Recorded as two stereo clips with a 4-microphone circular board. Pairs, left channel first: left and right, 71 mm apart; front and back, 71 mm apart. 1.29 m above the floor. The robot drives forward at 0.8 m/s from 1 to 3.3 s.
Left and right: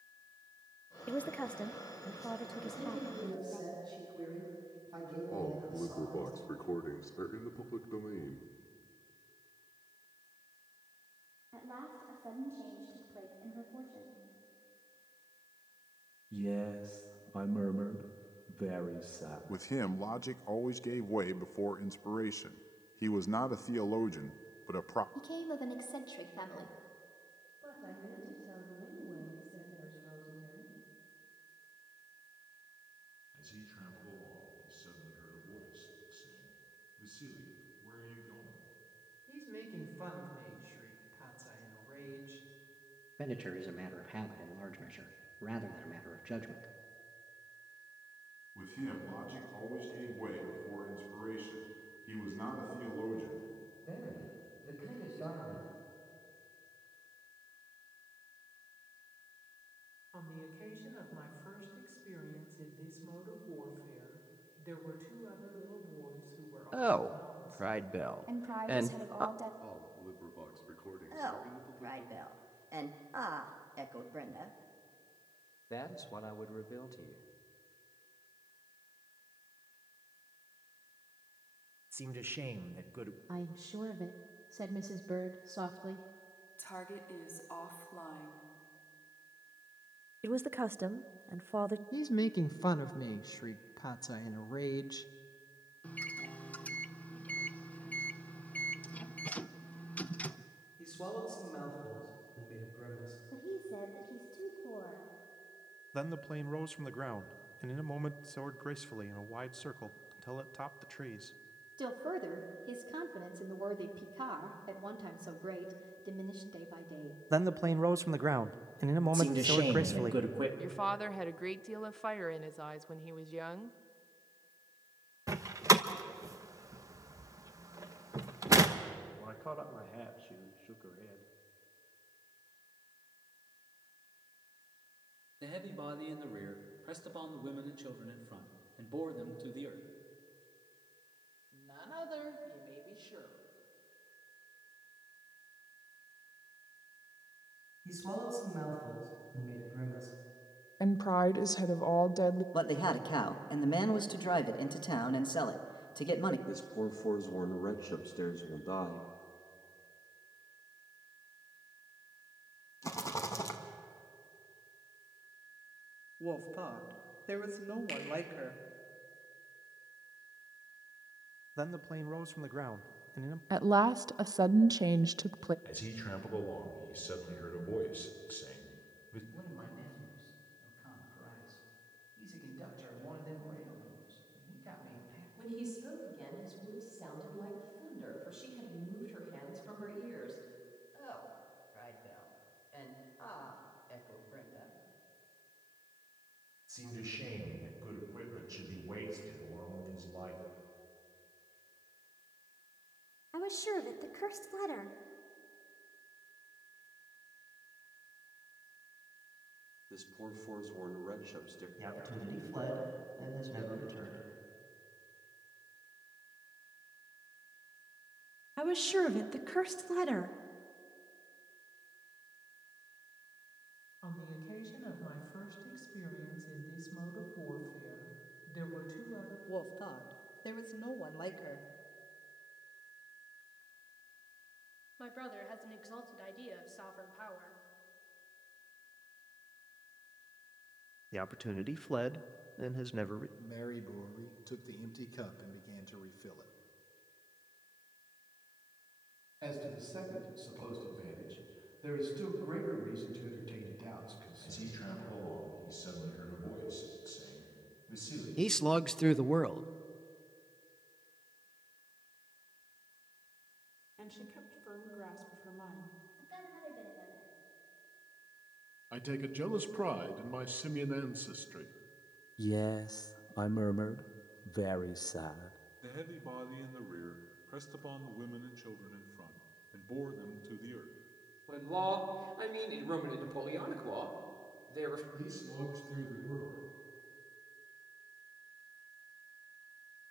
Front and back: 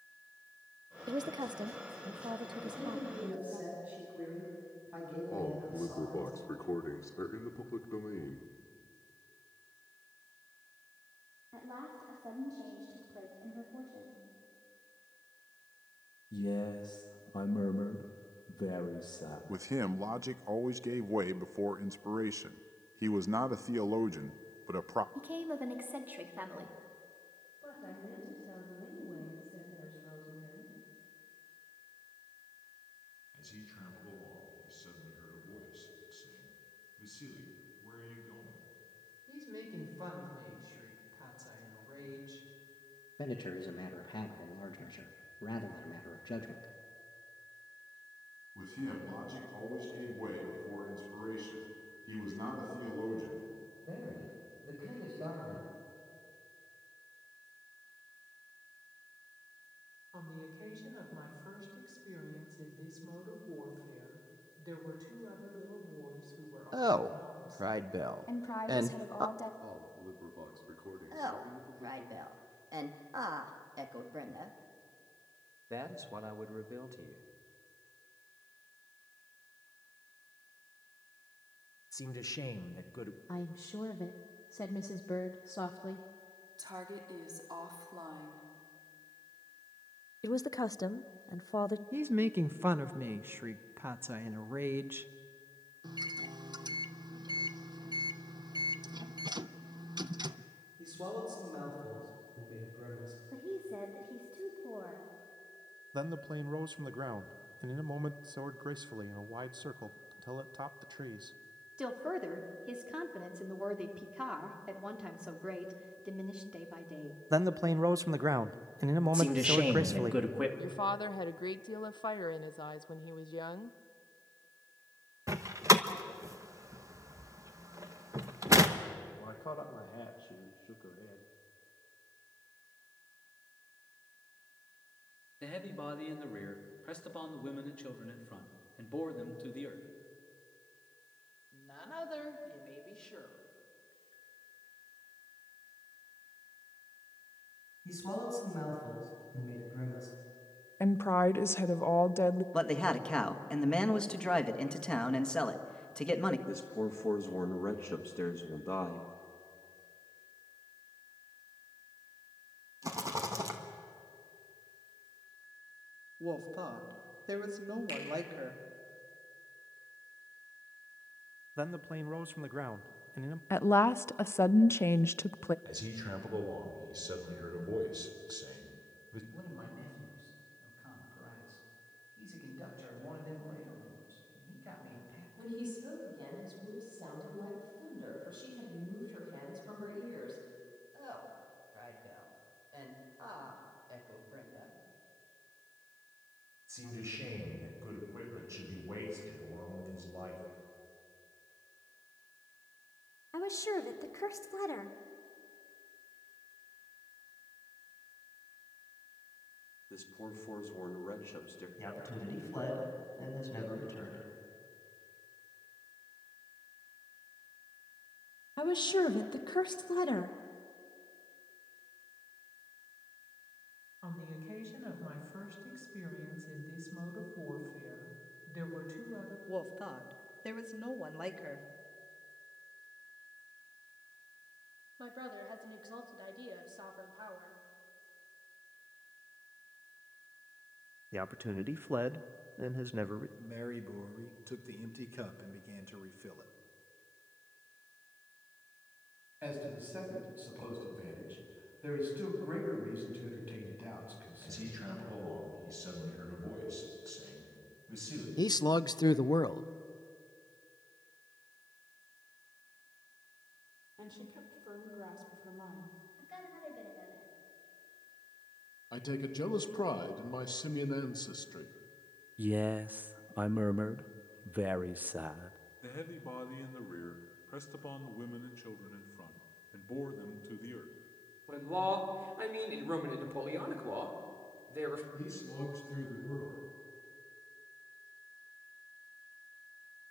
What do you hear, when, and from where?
1.1 s a woman speaking: 155° left, 0.6 m; by 3.6 s 175° left, 2.5 m
2.6 s a man speaking: 110° right, 9 m; by 6.3 s 115° right, 9 m
5.3 s a man speaking: 55° left, 1.6 m
11.5 s a woman speaking: 145° right, 4 m
16.3 s a man speaking: 20° right, 1.3 m
19.5 s a man speaking: 135° left, 0.7 m
25.1 s a woman speaking: 115° left, 2 m
27.6 s a woman speaking: 75° right, 7 m
33.3 s a man speaking: 90° right, 8.5 m
39.3 s a woman speaking: 145° right, 6.5 m
43.2 s a man speaking: 15° right, 1.3 m
48.5 s a man speaking: 155° right, 8.5 m
53.8 s a man speaking: 160° right, 6.5 m
60.1 s a woman speaking: 150° right, 5.5 m
66.7 s a woman speaking: 160° right, 0.7 m
68.3 s a woman speaking: 45° right, 2.0 m
69.6 s a man speaking: 175° right, 3 m
71.1 s a woman speaking: 140° right, 2.0 m
75.7 s a man speaking: 135° left, 1.4 m
81.9 s a man speaking: 35° right, 1.3 m
83.3 s a woman speaking: 50° right, 1.0 m
86.6 s a woman speaking: 150° left, 2.5 m
90.2 s a woman speaking: 30° right, 0.7 m
91.9 s a woman speaking: 120° left, 0.7 m
95.8 s a microwave: 160° left, 0.6 m
100.8 s a man speaking: 170° left, 5 m
103.3 s a woman speaking: 110° left, 2.5 m
105.9 s a man speaking: 175° left, 0.9 m
111.8 s a woman speaking: 100° right, 2.5 m
117.3 s a man speaking: 140° right, 0.7 m
119.1 s a man speaking: 105° right, 2.5 m
120.6 s a woman speaking: 5° left, 0.6 m
125.3 s a door slam: 135° right, 1.1 m
129.2 s a man speaking: 15° right, 1.5 m
135.4 s a man speaking: 75° right, 3 m
141.5 s a woman speaking: 80° right, 3.5 m
147.8 s a man speaking: 50° right, 6.5 m
150.8 s a woman speaking: 55° left, 0.8 m
152.5 s a man speaking: 80° left, 1.6 m
156.5 s a man speaking: 70° left, 1.4 m
162.8 s a rattle: 135° left, 2.0 m
166.2 s a woman speaking: 150° right, 2 m
167.9 s a finger snap: 170° left, 10 m
171.6 s a man speaking: 125° right, 0.8 m
173.5 s a woman speaking: 55° right, 0.5 m
175.7 s a man speaking: 155° left, 3.5 m
179.3 s a man speaking: 125° right, 7.5 m
185.4 s a woman speaking: 175° right, 8 m
190.9 s a woman speaking: 155° left, 6 m
196.7 s a man speaking: 130° right, 7 m
203.3 s a woman speaking: 45° left, 1.6 m
209.9 s a man speaking: 55° right, 2.5 m
211.8 s a man speaking: 55° right, 9 m
218.6 s a woman speaking: straight ahead, 1.2 m
224.0 s a woman speaking: 125° left, 5.5 m
229.5 s a woman speaking: 100° left, 1.9 m
235.0 s a woman speaking: 175° left, 3 m
241.1 s a man speaking: 170° left, 0.5 m
243.4 s a man speaking: 125° left, 1.5 m
249.4 s a man speaking: 115° right, 8 m
254.4 s a man speaking: 135° left, 8.5 m
258.4 s a man speaking: 10° left, 0.7 m
264.0 s a woman speaking: straight behind, 4.5 m
266.2 s a woman speaking: 100° right, 7 m
268.9 s a man speaking: 25° right, 1.5 m
272.4 s a man speaking: 115° left, 0.7 m
275.8 s a man speaking: 55° right, 2.0 m
281.5 s a man speaking: 120° right, 3.5 m
285.1 s a man speaking: 50° right, 9.5 m